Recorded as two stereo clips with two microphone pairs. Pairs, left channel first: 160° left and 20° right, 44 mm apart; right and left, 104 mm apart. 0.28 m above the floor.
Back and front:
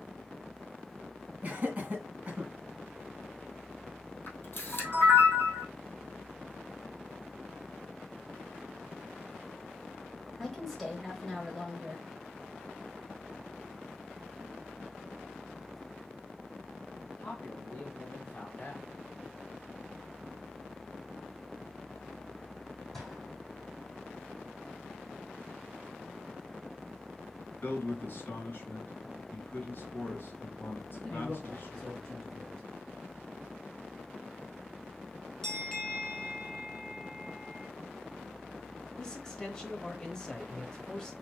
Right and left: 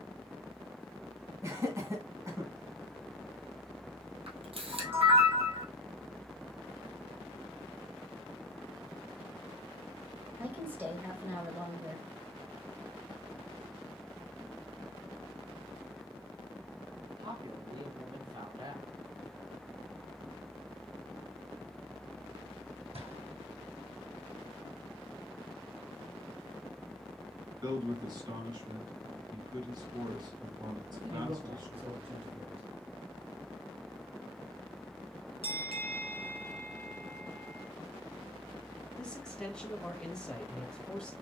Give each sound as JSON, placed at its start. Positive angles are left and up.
{"t": 1.4, "sound": "laughter", "azimuth_deg": 35, "distance_m": 2.5}
{"t": 4.3, "sound": "a camera shutter", "azimuth_deg": 115, "distance_m": 1.8}
{"t": 10.4, "sound": "a woman speaking", "azimuth_deg": 80, "distance_m": 1.5}
{"t": 17.2, "sound": "a man speaking", "azimuth_deg": 115, "distance_m": 2.5}
{"t": 22.9, "sound": "a gunshot", "azimuth_deg": 80, "distance_m": 3.0}
{"t": 27.6, "sound": "a man speaking", "azimuth_deg": 130, "distance_m": 2.5}
{"t": 30.9, "sound": "a man speaking", "azimuth_deg": 85, "distance_m": 3.0}
{"t": 35.4, "sound": "a bell", "azimuth_deg": 85, "distance_m": 1.1}
{"t": 39.0, "sound": "a man speaking", "azimuth_deg": -160, "distance_m": 1.0}